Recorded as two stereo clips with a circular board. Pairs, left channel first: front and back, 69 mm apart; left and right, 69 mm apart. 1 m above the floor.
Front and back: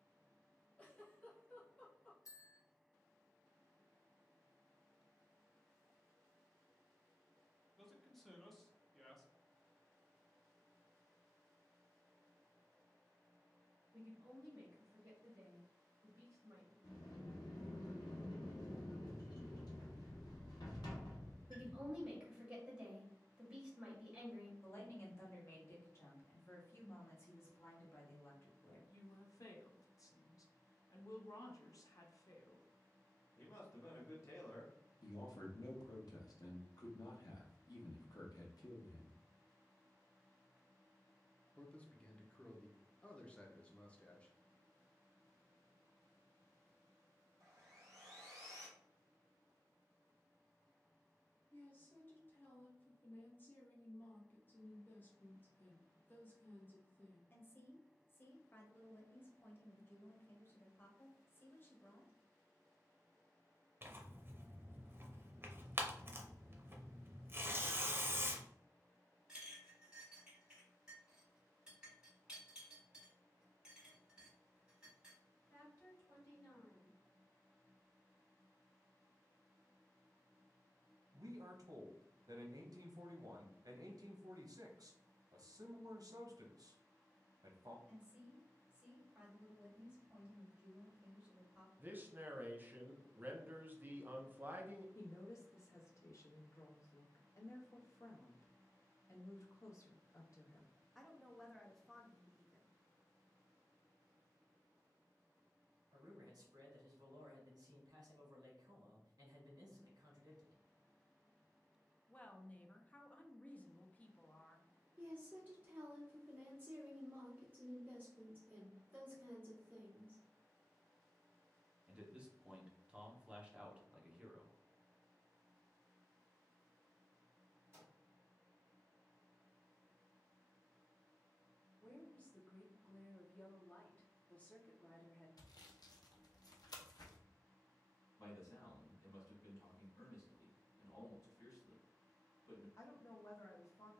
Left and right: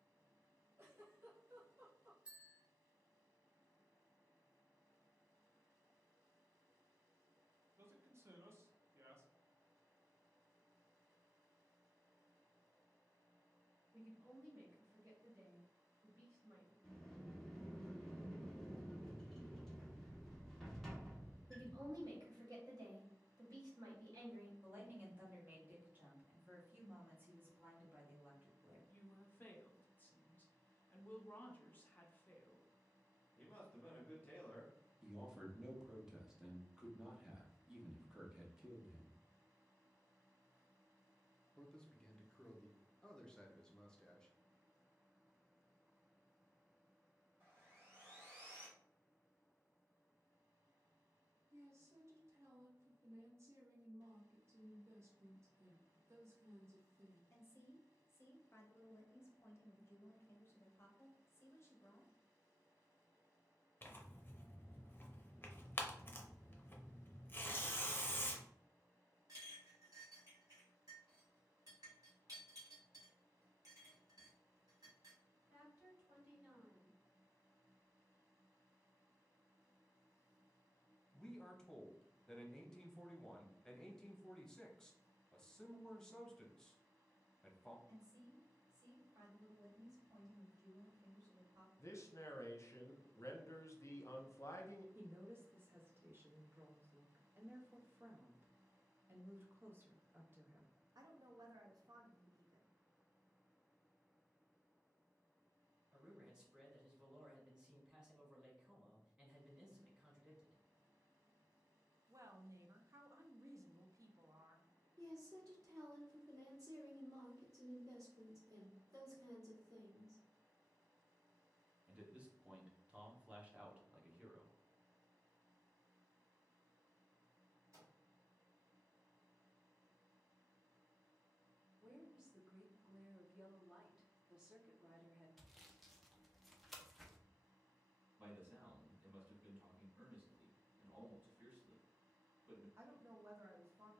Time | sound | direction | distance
0.8 | a giggle | 65° right | 1.1 m
2.2 | a bell | 20° right | 1.8 m
7.8 | a man speaking | 85° right | 0.8 m
13.9 | a woman speaking | 140° right | 1.7 m
16.8 | a sliding door | 5° left | 0.9 m
21.5 | a woman speaking | 110° right | 1.6 m
24.6 | a woman speaking | 35° right | 1.3 m
28.9 | a woman speaking | 30° left | 0.8 m
33.4 | a man speaking | 25° left | 1.3 m
35.0 | a man speaking | 10° right | 1.0 m
41.6 | a man speaking | 30° left | 0.6 m
47.4 | sawing | 145° right | 1.5 m
51.5 | a woman speaking | 55° right | 0.9 m
57.3 | a woman speaking | 50° left | 0.9 m
63.8 | tearing paper | 140° left | 0.6 m
69.3 | a clink | 105° right | 1.7 m
75.5 | a woman speaking | 30° right | 1.6 m
81.1 | a man speaking | 170° left | 0.8 m
87.9 | a woman speaking | 110° right | 1.8 m
91.8 | a man speaking | 125° left | 0.6 m
95.0 | a woman speaking | 40° right | 1.0 m
101.0 | a woman speaking | 85° right | 0.7 m
105.9 | a man speaking | 165° right | 1.6 m
112.1 | a woman speaking | 65° right | 0.5 m
115.0 | a woman speaking | 115° right | 1.6 m
121.9 | a man speaking | 130° right | 0.7 m
127.7 | a microwave | 125° right | 1.7 m
131.8 | a woman speaking | 35° right | 0.8 m
135.4 | sawing | straight ahead | 0.6 m
138.2 | a man speaking | 30° right | 1.7 m
142.8 | a woman speaking | 40° right | 0.6 m